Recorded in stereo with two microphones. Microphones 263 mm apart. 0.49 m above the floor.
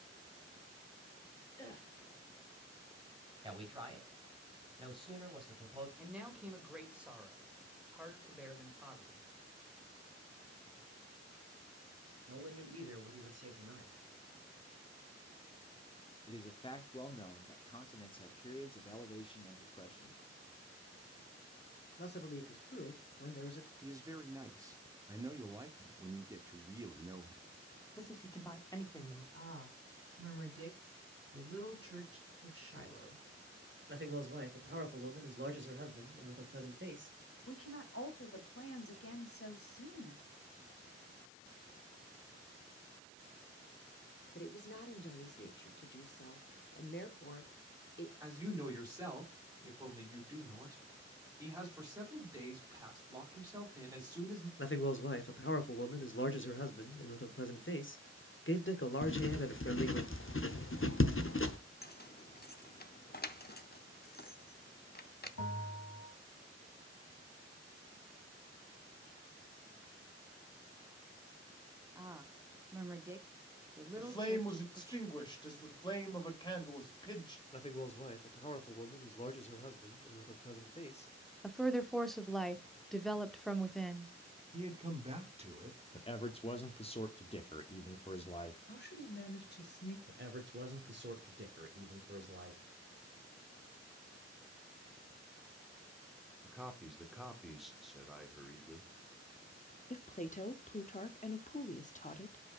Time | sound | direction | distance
1.6 | a gasp | 15° left (ahead or behind) | 2.5 m
3.4 | a man speaking | 20° right (ahead or behind) | 3.5 m
6.0 | a man speaking | 5° right (ahead or behind) | 1.9 m
12.3 | a man speaking | 70° right (ahead or behind) | 1.8 m
16.3 | a man speaking | 20° left (ahead or behind) | 0.7 m
22.0 | a man speaking | 40° left (ahead or behind) | 1.2 m
23.8 | a man speaking | 15° right (ahead or behind) | 0.7 m
28.0 | a man speaking | 15° left (ahead or behind) | 1.3 m
29.3 | a woman speaking | 60° right (ahead or behind) | 3 m
33.9 | a man speaking | 45° right (ahead or behind) | 1.9 m
37.5 | a woman speaking | 55° left (ahead or behind) | 1.9 m
44.4 | a woman speaking | 45° left (ahead or behind) | 1.2 m
48.2 | a man speaking | 15° right (ahead or behind) | 3 m
54.6 | a man speaking | 50° left (ahead or behind) | 1.1 m
59.0 | writing | 50° left (ahead or behind) | 0.8 m
61.8 | keys jangling | 35° left (ahead or behind) | 0.7 m
65.4 | a bell | 80° left | 1.5 m
72.0 | a woman speaking | 10° right (ahead or behind) | 0.7 m
74.0 | a man speaking | 15° left (ahead or behind) | 2 m
77.5 | a man speaking | 25° left (ahead or behind) | 1.2 m
81.4 | a woman speaking | centre (ahead or behind) | 0.8 m
84.5 | a man speaking | 25° right (ahead or behind) | 1.4 m
85.9 | a man speaking | 20° left (ahead or behind) | 0.7 m
88.7 | a woman speaking | 40° left (ahead or behind) | 1.8 m
90.1 | a man speaking | 45° right (ahead or behind) | 1.3 m
96.4 | a man speaking | centre (ahead or behind) | 1.0 m
99.9 | a woman speaking | 30° left (ahead or behind) | 0.7 m